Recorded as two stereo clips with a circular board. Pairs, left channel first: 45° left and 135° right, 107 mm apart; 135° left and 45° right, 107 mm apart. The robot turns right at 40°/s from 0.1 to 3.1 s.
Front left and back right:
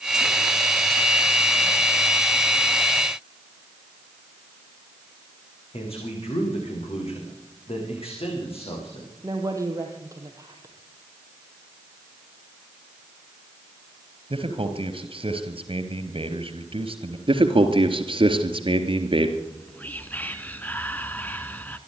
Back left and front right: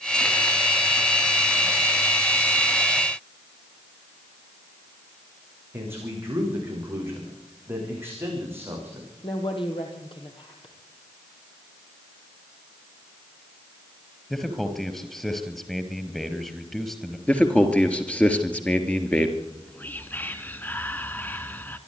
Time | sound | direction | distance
5.7 | a man speaking | 25° left | 8.5 m
9.2 | a woman speaking | 170° left | 4 m
14.3 | a man speaking | 140° right | 3 m
17.3 | a man speaking | 150° right | 2.5 m
19.4 | whispering | 90° left | 1.2 m